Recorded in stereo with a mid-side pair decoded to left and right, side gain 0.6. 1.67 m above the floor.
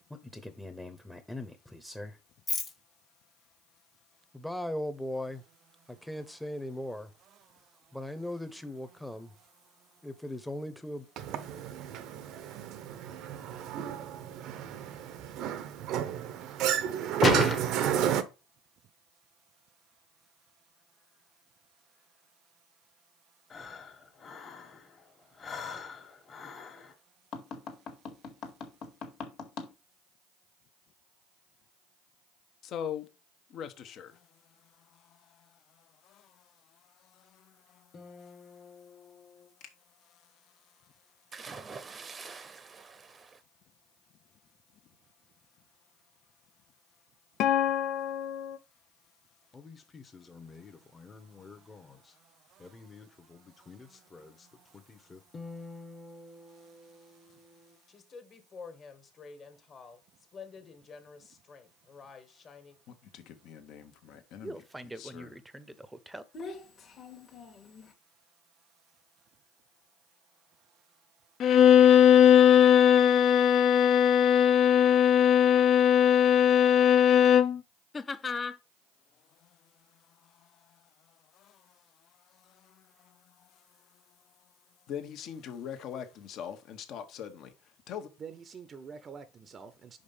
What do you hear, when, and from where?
0.1 s a man speaking: 5° left, 0.9 m
2.5 s a rattle: 25° left, 1.7 m
4.3 s a man speaking: 5° left, 0.9 m
11.2 s a sliding door: 65° right, 0.7 m
17.2 s a gunshot: 30° left, 1.2 m
23.5 s breathing: 35° left, 1.6 m
27.3 s tapping: 60° left, 1.8 m
32.6 s a man speaking: 55° left, 0.9 m
37.9 s a guitar: 35° left, 1.7 m
39.6 s a finger snap: 65° left, 1.5 m
41.3 s a splash: 30° right, 0.7 m
47.4 s a guitar: 65° left, 0.5 m
49.5 s a man speaking: 25° left, 1.0 m
55.3 s a guitar: 20° left, 1.0 m
57.9 s a woman speaking: 40° left, 1.7 m
62.9 s a man speaking: 65° left, 1.1 m
64.4 s a man speaking: 10° right, 0.8 m
66.3 s a child speaking: 35° left, 1.4 m
71.4 s a violin: 50° left, 0.7 m
77.9 s laughter: 25° left, 0.6 m
84.9 s a man speaking: 55° left, 1.2 m
88.2 s a man speaking: 35° right, 0.6 m